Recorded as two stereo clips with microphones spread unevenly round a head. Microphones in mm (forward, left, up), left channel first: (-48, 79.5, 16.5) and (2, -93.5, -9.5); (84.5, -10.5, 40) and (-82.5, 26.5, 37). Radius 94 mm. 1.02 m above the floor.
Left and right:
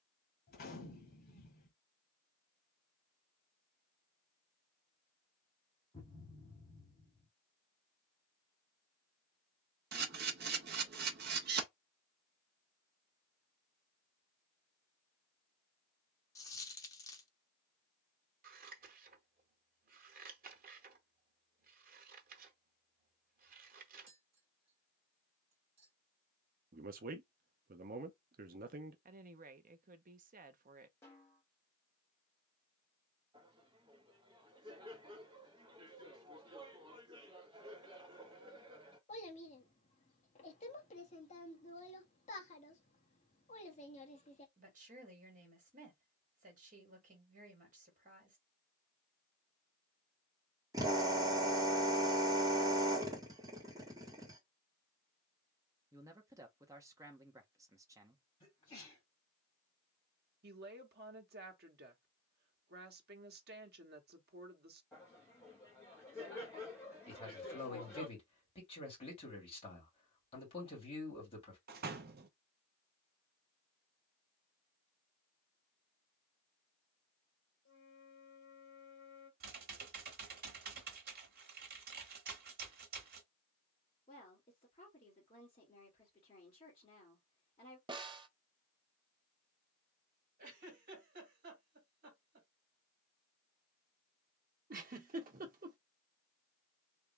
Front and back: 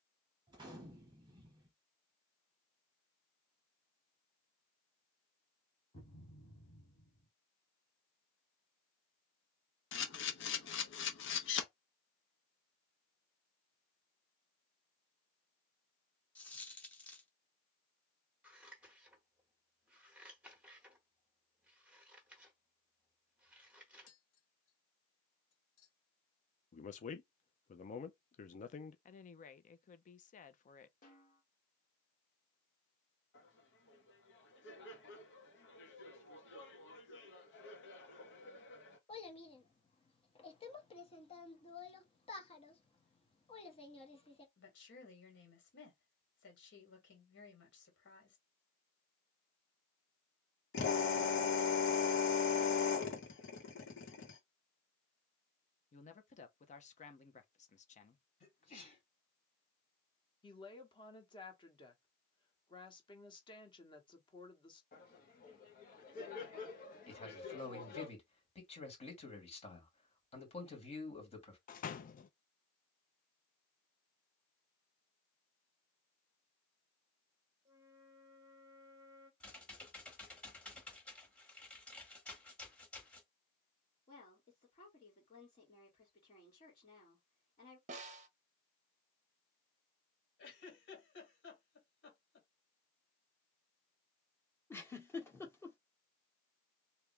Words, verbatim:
We must wait. For the moment, there's nothing. At any rate, it could be said for it. Hola, miren. Estamos presentando a los pájaros. Hola, señores. But surely your name is Smith, said she, looking very much surprised. You'll never put up with our scrambling breakfast, Miss Channing. He lay upon its afterdeck, grasping a stanchion that supported the... St- it has a flowing, vivid, picturesque literary style, and the point of view of the... Prof- Well, it's the property of the Glen Saint Mary Presbyterian Church now, and I...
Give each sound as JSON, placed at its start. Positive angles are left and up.
{"t": 0.5, "sound": "a gunshot", "azimuth_deg": 105, "distance_m": 1.4}
{"t": 5.9, "sound": "a thud", "azimuth_deg": 45, "distance_m": 2.5}
{"t": 9.9, "sound": "a camera shutter", "azimuth_deg": -30, "distance_m": 1.0}
{"t": 16.4, "sound": "a dropped coin", "azimuth_deg": 65, "distance_m": 0.6}
{"t": 18.4, "sound": "scissors", "azimuth_deg": -110, "distance_m": 0.8}
{"t": 24.1, "sound": "tapping", "azimuth_deg": -10, "distance_m": 1.9}
{"t": 26.7, "sound": "a man speaking", "azimuth_deg": -50, "distance_m": 0.5}
{"t": 29.1, "sound": "a woman speaking", "azimuth_deg": -50, "distance_m": 0.6}
{"t": 31.0, "sound": "a snare drum", "azimuth_deg": 30, "distance_m": 1.1}
{"t": 33.3, "sound": "laughter", "azimuth_deg": -10, "distance_m": 1.7}
{"t": 39.1, "sound": "a child speaking", "azimuth_deg": 45, "distance_m": 1.3}
{"t": 44.6, "sound": "a woman speaking", "azimuth_deg": -25, "distance_m": 2.0}
{"t": 50.7, "sound": "a drill", "azimuth_deg": 0, "distance_m": 1.7}
{"t": 55.9, "sound": "a man speaking", "azimuth_deg": -20, "distance_m": 0.9}
{"t": 58.4, "sound": "a sneeze", "azimuth_deg": 40, "distance_m": 2.5}
{"t": 60.4, "sound": "a woman speaking", "azimuth_deg": -75, "distance_m": 1.1}
{"t": 64.9, "sound": "laughter", "azimuth_deg": 25, "distance_m": 1.3}
{"t": 67.1, "sound": "a man speaking", "azimuth_deg": 40, "distance_m": 2.5}
{"t": 71.7, "sound": "a door slam", "azimuth_deg": -50, "distance_m": 0.6}
{"t": 77.7, "sound": "a flute", "azimuth_deg": 95, "distance_m": 1.4}
{"t": 79.4, "sound": "typing on a keyboard", "azimuth_deg": -95, "distance_m": 1.0}
{"t": 84.1, "sound": "a woman speaking", "azimuth_deg": 40, "distance_m": 2.5}
{"t": 87.9, "sound": "a snare drum", "azimuth_deg": -140, "distance_m": 0.6}
{"t": 90.4, "sound": "a giggle", "azimuth_deg": -30, "distance_m": 2.0}
{"t": 94.7, "sound": "a giggle", "azimuth_deg": -85, "distance_m": 1.2}